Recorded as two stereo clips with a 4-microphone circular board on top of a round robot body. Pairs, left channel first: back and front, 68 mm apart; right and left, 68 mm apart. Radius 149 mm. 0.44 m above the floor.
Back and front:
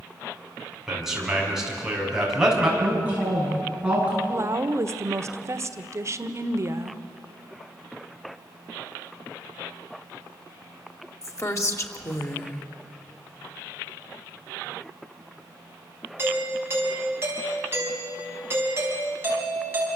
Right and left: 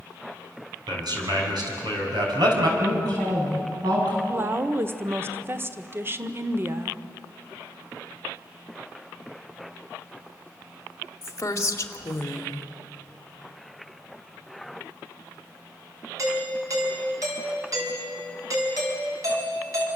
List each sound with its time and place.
0.9 s a man speaking: 80° left, 6 m
2.8 s a woman speaking: 70° left, 7 m
4.3 s a woman speaking: 40° left, 1.7 m
11.2 s a woman speaking: 135° right, 2.5 m
16.2 s a doorbell: 55° left, 5.5 m